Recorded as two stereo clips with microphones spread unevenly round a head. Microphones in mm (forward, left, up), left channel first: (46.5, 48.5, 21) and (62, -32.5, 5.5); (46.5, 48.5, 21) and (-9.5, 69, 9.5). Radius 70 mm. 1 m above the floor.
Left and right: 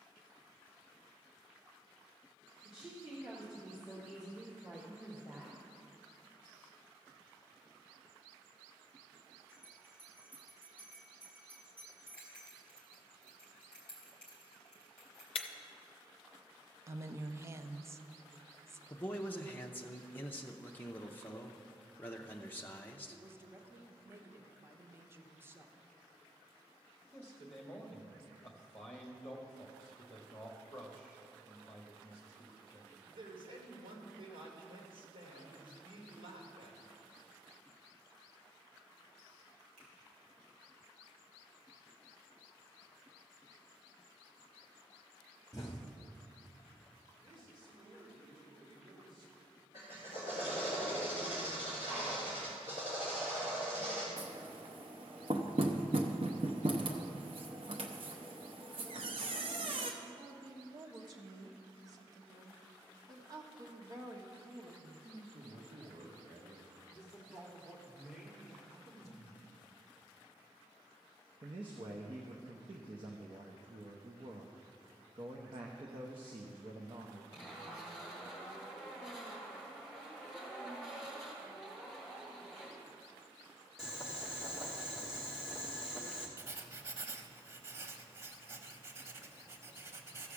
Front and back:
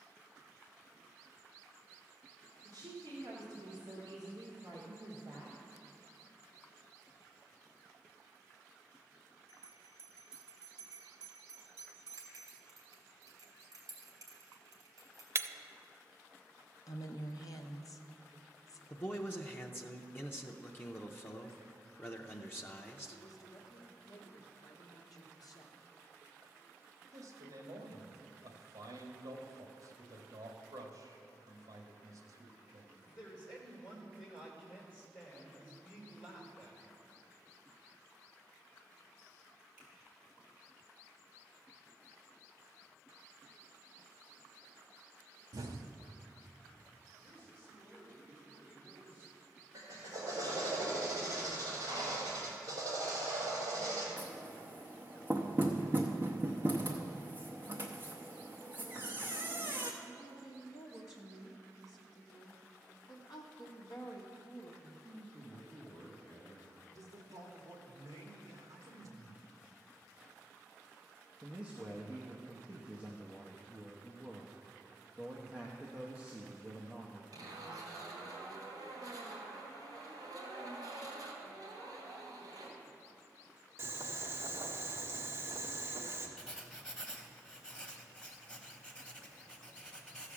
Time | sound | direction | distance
2.6 | a woman speaking | 160° right | 2.5 m
9.5 | a bell | 160° right | 1.5 m
12.1 | a bell | 175° right | 2.5 m
15.3 | breaking glass | 115° left | 0.6 m
16.9 | a woman speaking | 40° right | 0.6 m
18.9 | a man speaking | 35° left | 0.6 m
23.1 | a woman speaking | 30° right | 1.1 m
27.1 | a man speaking | straight behind | 1.6 m
33.0 | a man speaking | 85° right | 3 m
39.8 | a finger snap | 115° right | 4 m
45.5 | an explosion | 165° left | 0.9 m
47.2 | a man speaking | 95° right | 4.5 m
49.7 | a drill | 150° right | 3 m
54.2 | knocking | 125° right | 0.6 m
60.0 | a woman speaking | 65° right | 1.4 m
64.8 | a man speaking | 100° right | 1.5 m
66.9 | a man speaking | 170° right | 1.9 m
71.4 | a man speaking | 120° right | 0.7 m
77.3 | a zipper | straight behind | 3 m
83.8 | boiling | 165° right | 1.1 m
86.4 | writing | 45° right | 0.8 m